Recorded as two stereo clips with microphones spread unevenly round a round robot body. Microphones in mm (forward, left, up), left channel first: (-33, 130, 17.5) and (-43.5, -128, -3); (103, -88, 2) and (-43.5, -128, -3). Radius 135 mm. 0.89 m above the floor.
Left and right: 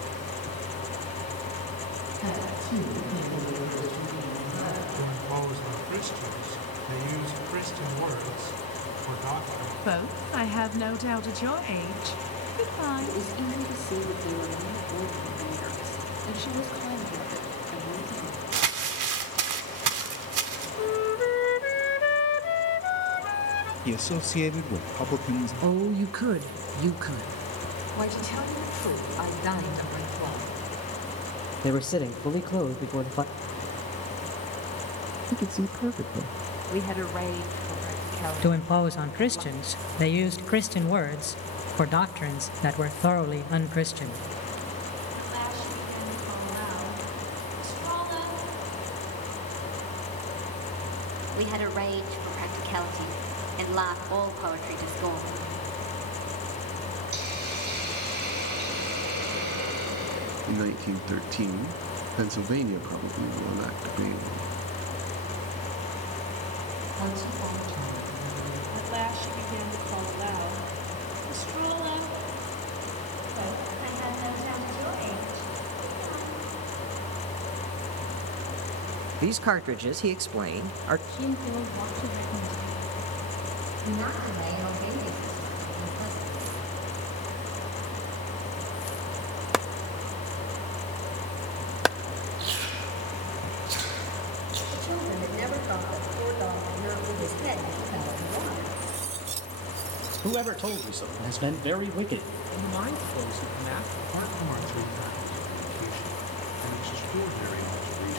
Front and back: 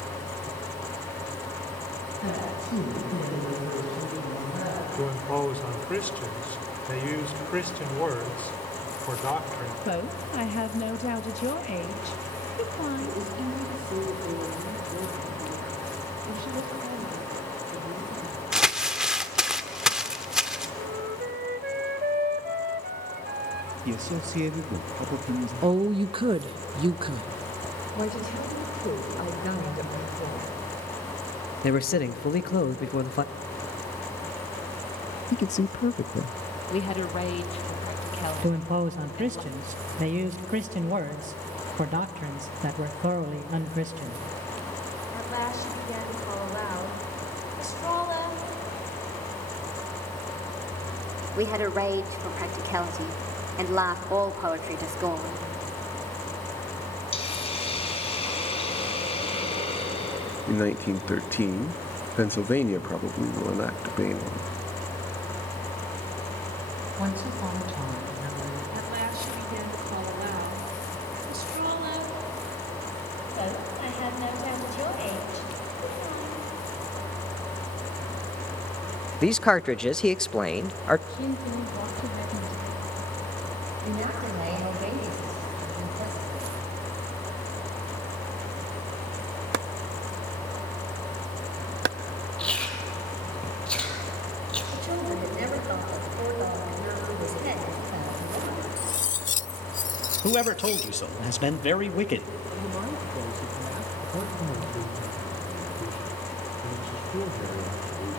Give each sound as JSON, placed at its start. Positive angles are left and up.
{"t": 2.2, "sound": "a woman speaking", "azimuth_deg": 35, "distance_m": 7.5}
{"t": 5.0, "sound": "a man speaking", "azimuth_deg": -65, "distance_m": 2.5}
{"t": 9.8, "sound": "a woman speaking", "azimuth_deg": 65, "distance_m": 1.1}
{"t": 13.0, "sound": "a woman speaking", "azimuth_deg": 140, "distance_m": 2.0}
{"t": 18.5, "sound": "crumpling", "azimuth_deg": -80, "distance_m": 2.5}
{"t": 20.8, "sound": "a flute", "azimuth_deg": 135, "distance_m": 0.6}
{"t": 23.9, "sound": "a man speaking", "azimuth_deg": 150, "distance_m": 0.9}
{"t": 25.6, "sound": "a woman speaking", "azimuth_deg": -110, "distance_m": 0.7}
{"t": 27.9, "sound": "a woman speaking", "azimuth_deg": 80, "distance_m": 2.5}
{"t": 31.6, "sound": "a man speaking", "azimuth_deg": 10, "distance_m": 0.8}
{"t": 35.3, "sound": "a man speaking", "azimuth_deg": -10, "distance_m": 0.5}
{"t": 36.7, "sound": "a woman speaking", "azimuth_deg": 5, "distance_m": 1.1}
{"t": 38.4, "sound": "a man speaking", "azimuth_deg": 140, "distance_m": 0.8}
{"t": 45.1, "sound": "a woman speaking", "azimuth_deg": -55, "distance_m": 4.0}
{"t": 51.4, "sound": "a woman speaking", "azimuth_deg": -95, "distance_m": 2.0}
{"t": 57.1, "sound": "a hiss", "azimuth_deg": -35, "distance_m": 6.5}
{"t": 60.5, "sound": "a man speaking", "azimuth_deg": -60, "distance_m": 1.0}
{"t": 67.0, "sound": "a woman speaking", "azimuth_deg": -85, "distance_m": 7.0}
{"t": 68.7, "sound": "a woman speaking", "azimuth_deg": -155, "distance_m": 2.5}
{"t": 73.3, "sound": "a woman speaking", "azimuth_deg": -25, "distance_m": 6.0}
{"t": 79.2, "sound": "a man speaking", "azimuth_deg": -70, "distance_m": 0.7}
{"t": 81.1, "sound": "a woman speaking", "azimuth_deg": 40, "distance_m": 1.7}
{"t": 83.8, "sound": "a woman speaking", "azimuth_deg": -120, "distance_m": 4.5}
{"t": 89.5, "sound": "chopping", "azimuth_deg": 180, "distance_m": 0.5}
{"t": 92.4, "sound": "chewing", "azimuth_deg": -70, "distance_m": 5.5}
{"t": 94.7, "sound": "a woman speaking", "azimuth_deg": -150, "distance_m": 4.0}
{"t": 98.8, "sound": "cutlery clinking", "azimuth_deg": -25, "distance_m": 0.5}
{"t": 100.2, "sound": "a man speaking", "azimuth_deg": -25, "distance_m": 1.2}
{"t": 102.5, "sound": "a man speaking", "azimuth_deg": 115, "distance_m": 1.5}
{"t": 104.0, "sound": "a man speaking", "azimuth_deg": 85, "distance_m": 2.0}